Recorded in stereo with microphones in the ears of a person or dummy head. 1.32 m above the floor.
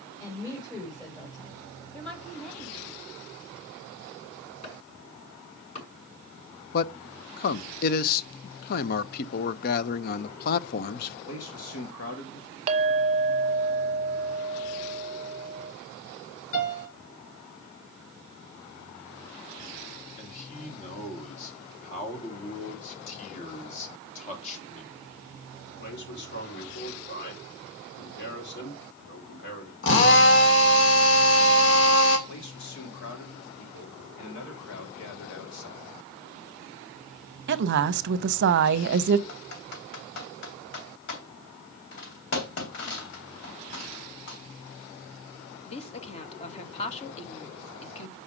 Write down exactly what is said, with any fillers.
And me too, said Dottie. Who might be next? But, come, it is time our people were gathering on the platforms. The place was soon crowded with people. And he knows how the world's tears touch me. The place was strongly fortified. In garrison, no comparative. The place was soon crowded with people, and another crowd gathered outside. At last, with a sigh, as if this account of her partial ignorance is complete.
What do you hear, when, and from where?
0.2 s a woman speaking: 20° left (ahead or behind), 4.5 m
1.9 s a woman speaking: 5° left (ahead or behind), 2.5 m
4.6 s chopping: 35° left (ahead or behind), 6.5 m
6.7 s a man speaking: 55° left (ahead or behind), 0.7 m
11.3 s a man speaking: 70° left (ahead or behind), 1.6 m
12.7 s a clink: 35° right (ahead or behind), 0.9 m
16.5 s a piano: 40° left (ahead or behind), 7 m
20.2 s a man speaking: 40° left (ahead or behind), 2.5 m
25.7 s a man speaking: 65° left (ahead or behind), 4.5 m
29.8 s a drill: 75° left (ahead or behind), 2.5 m
32.3 s a man speaking: 80° left, 2.5 m
37.5 s a woman speaking: 60° right (ahead or behind), 0.7 m
39.3 s typing on a keyboard: 75° left (ahead or behind), 3 m
45.6 s a woman speaking: 35° left (ahead or behind), 1.3 m